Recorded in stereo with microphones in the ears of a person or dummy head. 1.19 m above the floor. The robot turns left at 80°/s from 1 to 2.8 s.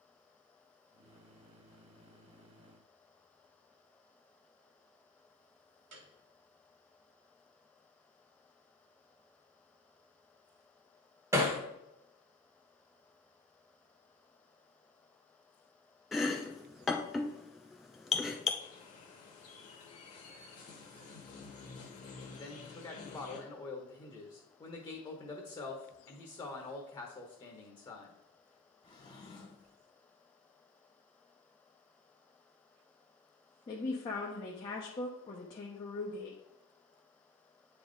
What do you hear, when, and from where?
5.9 s a piano: 70° right (ahead or behind), 1.5 m
11.3 s hammering: 15° right (ahead or behind), 0.9 m
16.1 s chopping: centre (ahead or behind), 0.6 m
18.6 s a bird: 30° left (ahead or behind), 1.0 m
22.4 s a man speaking: 20° left (ahead or behind), 1.0 m
28.8 s a drawer: 30° left (ahead or behind), 2.5 m
33.7 s a man speaking: 20° left (ahead or behind), 0.7 m